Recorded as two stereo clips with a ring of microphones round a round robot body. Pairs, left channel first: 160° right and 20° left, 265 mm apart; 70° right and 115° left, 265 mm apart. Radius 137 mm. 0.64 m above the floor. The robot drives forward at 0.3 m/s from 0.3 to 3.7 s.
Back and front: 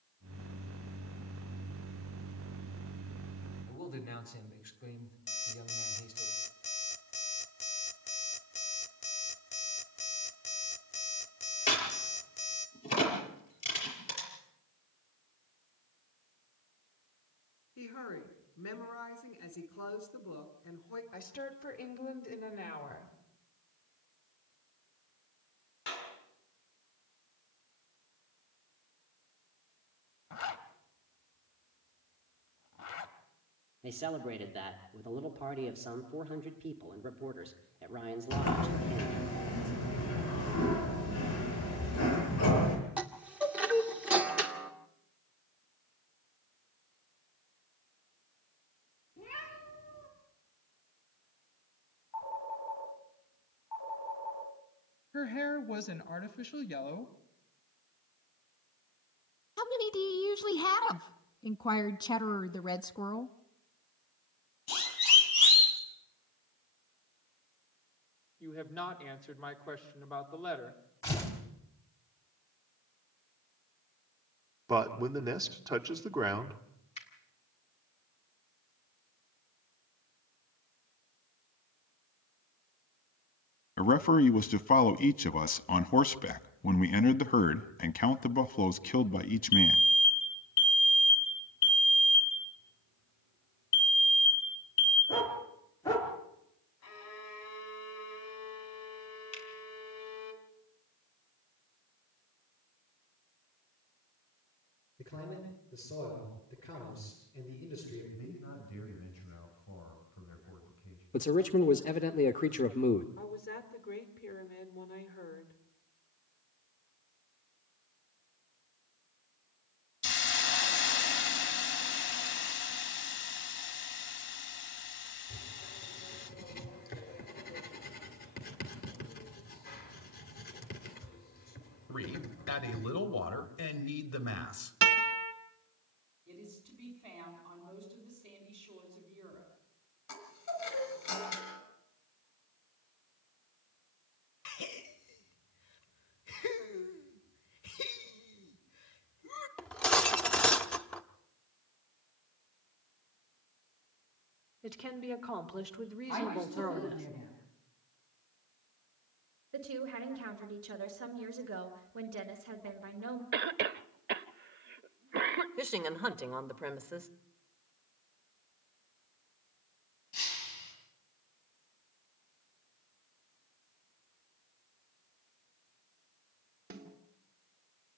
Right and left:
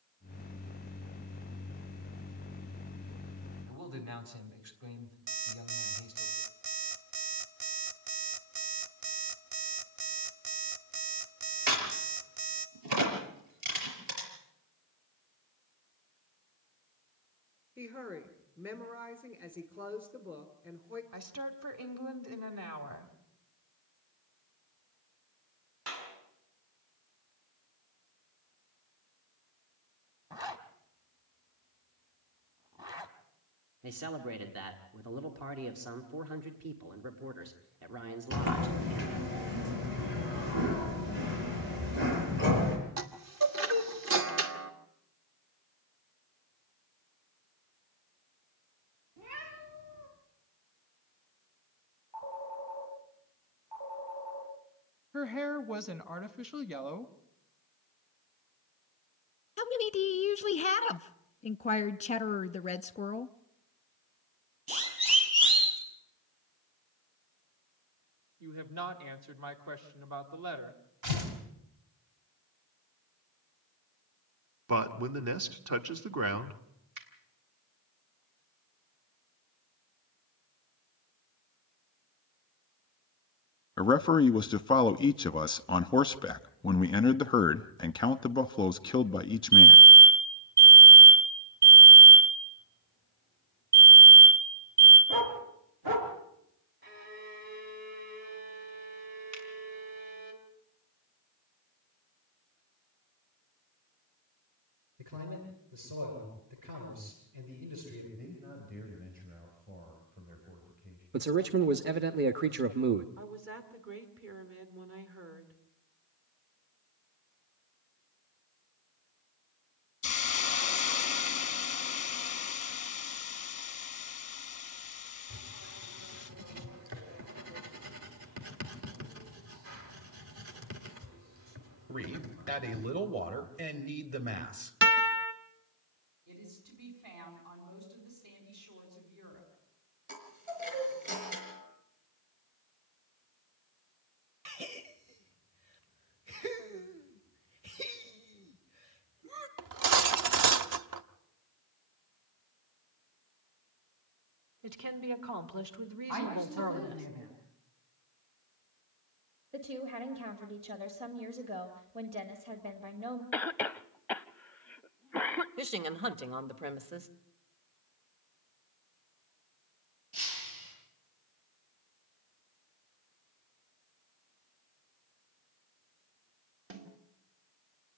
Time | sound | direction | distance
3.7 | a man speaking | 145° left | 3.5 m
5.3 | an alarm clock | 135° left | 1.2 m
11.7 | a crack | 135° left | 5.5 m
17.8 | a woman speaking | 165° right | 3 m
21.1 | a woman speaking | 145° left | 2.5 m
25.9 | a clap | 150° left | 7 m
30.3 | a zipper | 170° right | 1.3 m
33.8 | a man speaking | 90° left | 1.8 m
38.3 | a sliding door | 160° left | 7.5 m
43.0 | a chime | 105° left | 1.6 m
49.2 | a cat meowing | 135° left | 4 m
52.1 | a phone ringing | 175° left | 8.5 m
55.1 | a woman speaking | 160° right | 1.1 m
59.6 | a woman speaking | 100° right | 0.7 m
64.7 | a siren | 175° left | 5.5 m
68.4 | a woman speaking | 115° left | 2 m
71.0 | tearing paper | 125° left | 5 m
74.7 | a man speaking | 100° left | 1.4 m
77.0 | a finger snap | 135° left | 3 m
83.8 | a man speaking | 130° right | 0.7 m
89.5 | a fire alarm | 175° right | 6 m
95.1 | a dog barking | 125° left | 4 m
96.8 | a violin | 170° left | 3.5 m
99.3 | a finger snap | 135° left | 4.5 m
105.0 | a man speaking | 125° left | 9.5 m
108.2 | a man speaking | 170° left | 4.5 m
111.1 | a man speaking | 150° left | 0.8 m
113.2 | a woman speaking | 150° left | 2.5 m
120.0 | a hiss | 125° right | 0.6 m
125.3 | writing | 145° left | 2.5 m
131.9 | a man speaking | 175° left | 2.5 m
134.8 | a guitar | 60° left | 1.7 m
136.3 | a woman speaking | 95° left | 4.5 m
140.1 | a chime | 175° left | 4.5 m
144.4 | a gasp | straight behind | 1.1 m
149.6 | cutlery clinking | 115° left | 0.9 m
154.6 | a woman speaking | 110° left | 1.9 m
156.1 | a woman speaking | 130° left | 5 m
159.5 | a woman speaking | 50° left | 1.7 m
163.3 | a cough | 10° left | 0.6 m
165.6 | a woman speaking | 90° left | 1.1 m
170.1 | breaking glass | straight behind | 9.5 m
176.7 | a snare drum | 80° left | 2.5 m